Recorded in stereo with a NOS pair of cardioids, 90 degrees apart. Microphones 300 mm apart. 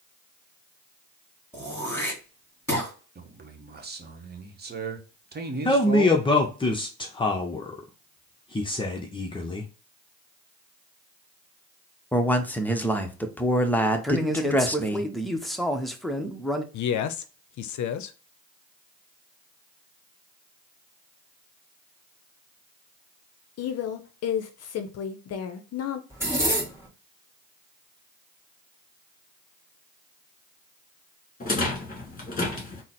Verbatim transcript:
Don't blame my son any, sir. Tain't his fault. Tell me about this tower, he said eagerly. For once in his life, the poor lad Turning didn't his address head swiftly, me. The youth saw his friend run. Yes, he says. Evil is simply there, not...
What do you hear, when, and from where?
1.5 s throat clearing: 10° left, 2 m
3.1 s a man speaking: 30° right, 1.0 m
5.7 s a man speaking: 15° left, 0.6 m
12.1 s a man speaking: 5° left, 0.8 m
14.0 s a man speaking: straight ahead, 0.8 m
16.7 s a man speaking: 65° left, 0.6 m
23.6 s a woman speaking: 55° left, 0.6 m
26.1 s a zipper: 10° right, 1.9 m
31.4 s a rattle: 30° left, 1.4 m